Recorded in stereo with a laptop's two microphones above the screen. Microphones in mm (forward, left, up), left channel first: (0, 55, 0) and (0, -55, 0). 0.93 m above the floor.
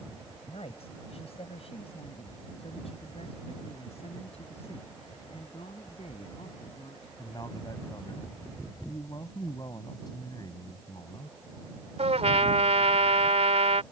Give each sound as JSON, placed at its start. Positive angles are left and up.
{"t": 0.5, "sound": "a woman speaking", "side_deg": 65}
{"t": 7.2, "sound": "a man speaking", "side_deg": 40}
{"t": 12.0, "sound": "a trumpet", "side_deg": -80}